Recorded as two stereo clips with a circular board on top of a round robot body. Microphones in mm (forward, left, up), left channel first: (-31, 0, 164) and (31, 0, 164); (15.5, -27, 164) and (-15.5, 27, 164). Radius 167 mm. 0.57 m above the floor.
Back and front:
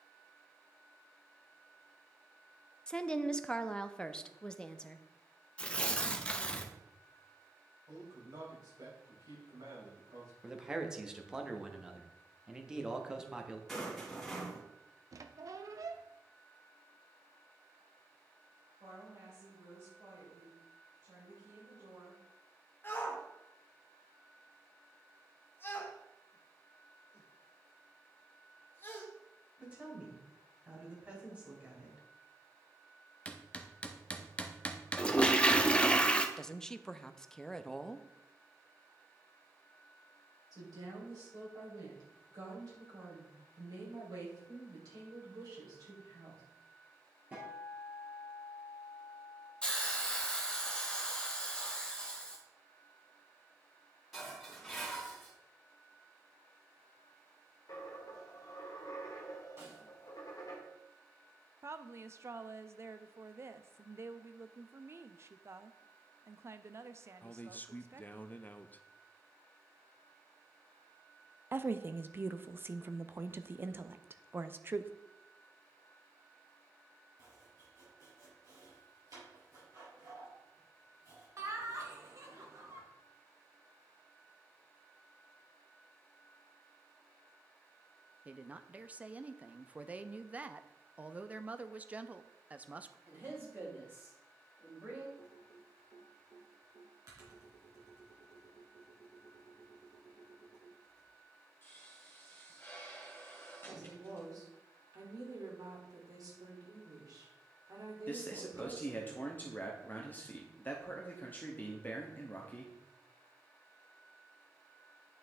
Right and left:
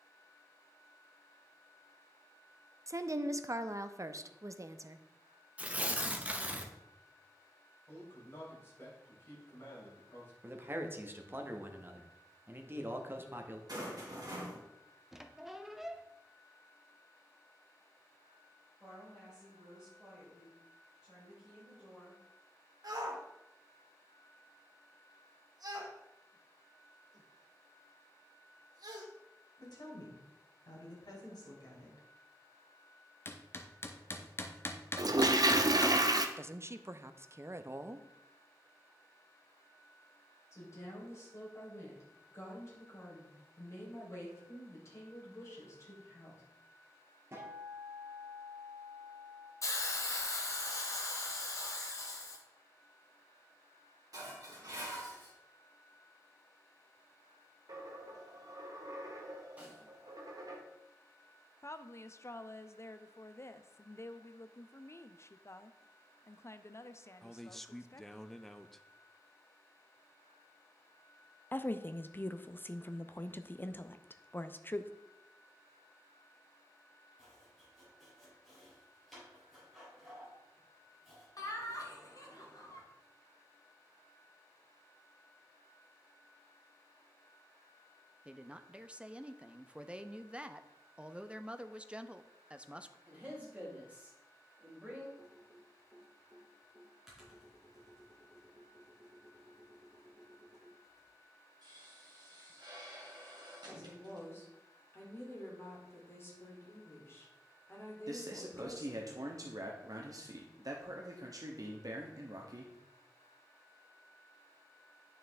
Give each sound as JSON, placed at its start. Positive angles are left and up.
{"t": 2.9, "sound": "a woman speaking", "azimuth_deg": 105, "distance_m": 0.8}
{"t": 5.6, "sound": "tearing paper", "azimuth_deg": 140, "distance_m": 1.3}
{"t": 7.9, "sound": "a man speaking", "azimuth_deg": -5, "distance_m": 5.0}
{"t": 10.4, "sound": "a man speaking", "azimuth_deg": 75, "distance_m": 1.4}
{"t": 13.7, "sound": "a rattle", "azimuth_deg": 95, "distance_m": 3.0}
{"t": 15.1, "sound": "a squeak", "azimuth_deg": 35, "distance_m": 0.6}
{"t": 18.8, "sound": "a woman speaking", "azimuth_deg": 30, "distance_m": 4.0}
{"t": 22.8, "sound": "a shout", "azimuth_deg": 125, "distance_m": 2.0}
{"t": 29.6, "sound": "a woman speaking", "azimuth_deg": -65, "distance_m": 3.0}
{"t": 33.2, "sound": "hammering", "azimuth_deg": -110, "distance_m": 0.9}
{"t": 35.0, "sound": "a toilet flushing", "azimuth_deg": 105, "distance_m": 0.8}
{"t": 36.4, "sound": "a woman speaking", "azimuth_deg": 100, "distance_m": 0.7}
{"t": 40.5, "sound": "a woman speaking", "azimuth_deg": -20, "distance_m": 3.5}
{"t": 47.3, "sound": "a guitar", "azimuth_deg": 70, "distance_m": 2.5}
{"t": 49.6, "sound": "a hiss", "azimuth_deg": -105, "distance_m": 0.7}
{"t": 54.1, "sound": "dishes clattering", "azimuth_deg": 90, "distance_m": 3.5}
{"t": 57.7, "sound": "a dropped coin", "azimuth_deg": 145, "distance_m": 1.4}
{"t": 59.6, "sound": "a snare drum", "azimuth_deg": 50, "distance_m": 4.0}
{"t": 61.6, "sound": "a woman speaking", "azimuth_deg": -30, "distance_m": 0.7}
{"t": 67.2, "sound": "a man speaking", "azimuth_deg": -145, "distance_m": 0.7}
{"t": 71.5, "sound": "a woman speaking", "azimuth_deg": -25, "distance_m": 0.7}
{"t": 77.2, "sound": "chopping", "azimuth_deg": 25, "distance_m": 4.0}
{"t": 81.4, "sound": "laughter", "azimuth_deg": -35, "distance_m": 2.5}
{"t": 88.2, "sound": "a woman speaking", "azimuth_deg": 55, "distance_m": 0.7}
{"t": 93.1, "sound": "a man speaking", "azimuth_deg": 50, "distance_m": 4.0}
{"t": 95.2, "sound": "typing on a keyboard", "azimuth_deg": 30, "distance_m": 3.5}
{"t": 101.6, "sound": "a pop", "azimuth_deg": 120, "distance_m": 2.5}
{"t": 103.7, "sound": "a woman speaking", "azimuth_deg": -15, "distance_m": 2.5}
{"t": 108.1, "sound": "a man speaking", "azimuth_deg": 120, "distance_m": 1.2}